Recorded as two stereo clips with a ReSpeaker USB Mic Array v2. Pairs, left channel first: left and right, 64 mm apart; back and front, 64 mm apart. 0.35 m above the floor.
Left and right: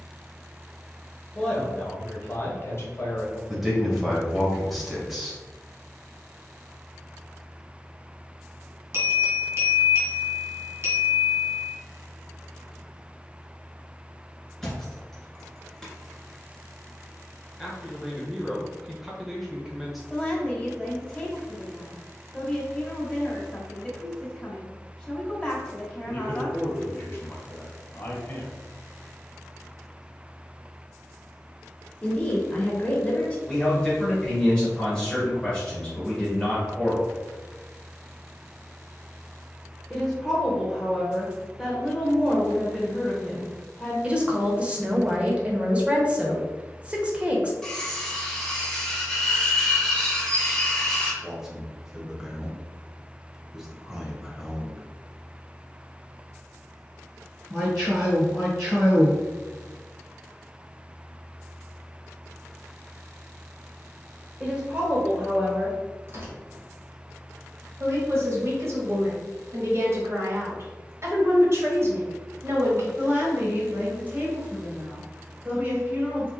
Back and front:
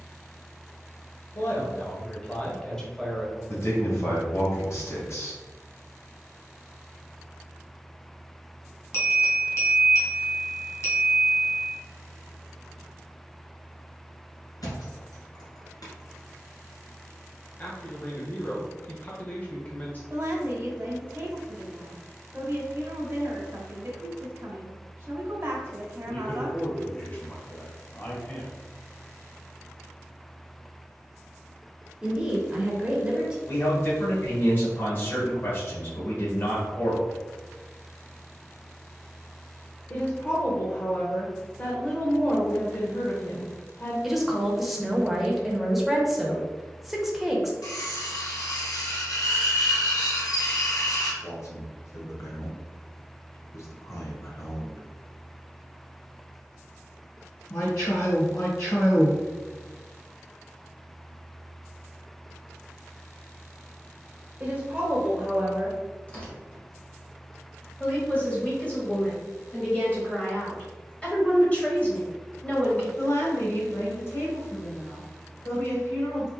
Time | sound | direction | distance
1.4 | a man speaking | 165° left | 1.0 m
3.5 | a man speaking | straight behind | 1.5 m
8.9 | a bell | 135° right | 1.5 m
14.6 | a thud | 175° left | 1.5 m
17.6 | a man speaking | 175° right | 0.8 m
20.1 | a woman speaking | 35° left | 1.1 m
26.0 | a man speaking | 125° left | 1.4 m
32.0 | a woman speaking | 55° left | 1.2 m
33.5 | a man speaking | 160° left | 1.7 m
39.9 | a woman speaking | 170° left | 0.9 m
44.0 | a woman speaking | 80° right | 0.9 m
47.6 | cutlery clinking | 170° left | 1.4 m
51.2 | a man speaking | 170° right | 1.3 m
57.5 | a man speaking | 150° right | 2.0 m
64.4 | a woman speaking | 35° right | 1.5 m
66.1 | tearing paper | 120° right | 1.8 m
67.8 | a woman speaking | 120° right | 1.9 m
73.0 | a woman speaking | 145° right | 1.9 m